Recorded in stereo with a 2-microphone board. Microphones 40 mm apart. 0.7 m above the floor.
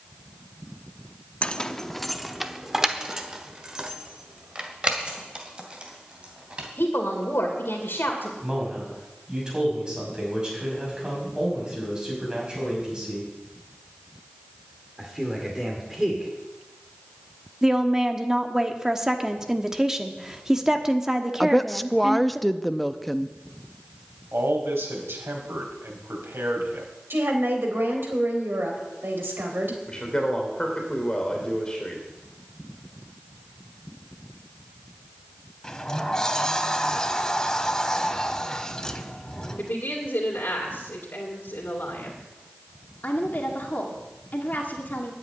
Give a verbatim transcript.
People on the wharf began to shout to Mona, you told me something which could have come only through a supernatural A P C. I feel like a damn pig. The old man did not wait for a second invitation. He stepped inside the caravan. I bet Squires did the milking. All this had tempered and prepared him. She had made the grand tour in Europe, they discovered. We shall get along perfectly well, I do assure you. It begins in an ass, it ends in a lion. I'm in a bit of a hole, and perhaps you can tell me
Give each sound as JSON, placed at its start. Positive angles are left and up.
{"t": 1.4, "sound": "keys jangling", "side_deg": 30, "distance_m": 0.5}
{"t": 6.8, "sound": "a woman speaking", "side_deg": 70, "distance_m": 2.0}
{"t": 8.4, "sound": "a man speaking", "side_deg": -20, "distance_m": 5.5}
{"t": 15.0, "sound": "a man speaking", "side_deg": -10, "distance_m": 2.5}
{"t": 17.6, "sound": "a woman speaking", "side_deg": -10, "distance_m": 1.2}
{"t": 21.4, "sound": "a woman speaking", "side_deg": 5, "distance_m": 0.5}
{"t": 24.3, "sound": "a man speaking", "side_deg": -85, "distance_m": 3.5}
{"t": 27.1, "sound": "a woman speaking", "side_deg": -75, "distance_m": 3.5}
{"t": 29.9, "sound": "a man speaking", "side_deg": 20, "distance_m": 2.5}
{"t": 35.6, "sound": "a sliding door", "side_deg": 15, "distance_m": 0.8}
{"t": 39.6, "sound": "a woman speaking", "side_deg": 70, "distance_m": 2.5}
{"t": 43.0, "sound": "a woman speaking", "side_deg": 50, "distance_m": 2.0}